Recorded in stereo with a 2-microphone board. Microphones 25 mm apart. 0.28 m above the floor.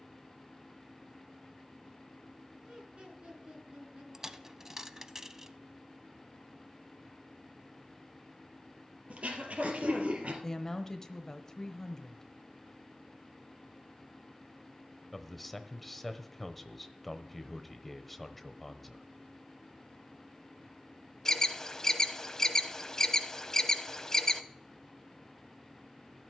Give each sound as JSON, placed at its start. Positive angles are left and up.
{"t": 2.6, "sound": "laughter", "side_deg": -55, "distance_m": 4.5}
{"t": 4.1, "sound": "a dropped coin", "side_deg": -15, "distance_m": 0.7}
{"t": 9.1, "sound": "throat clearing", "side_deg": -70, "distance_m": 2.5}
{"t": 10.4, "sound": "a woman speaking", "side_deg": 25, "distance_m": 1.0}
{"t": 15.1, "sound": "a man speaking", "side_deg": 10, "distance_m": 1.0}
{"t": 21.2, "sound": "an alarm", "side_deg": 25, "distance_m": 0.9}